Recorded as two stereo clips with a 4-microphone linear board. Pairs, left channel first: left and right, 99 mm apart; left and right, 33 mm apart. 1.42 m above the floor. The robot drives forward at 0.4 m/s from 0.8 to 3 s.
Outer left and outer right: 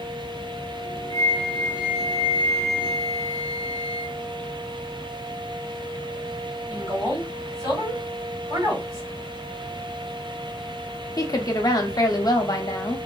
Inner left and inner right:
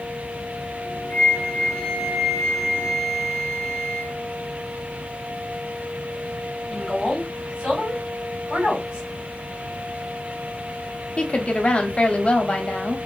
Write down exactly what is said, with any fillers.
In gold, silver, or notes? He could get around fairly well by now.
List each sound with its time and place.
1.1 s a flute: 30° left (ahead or behind), 0.8 m; by 4.2 s 15° left (ahead or behind), 1.5 m
6.7 s a woman speaking: 35° right (ahead or behind), 2 m
11.2 s a woman speaking: 40° left (ahead or behind), 0.6 m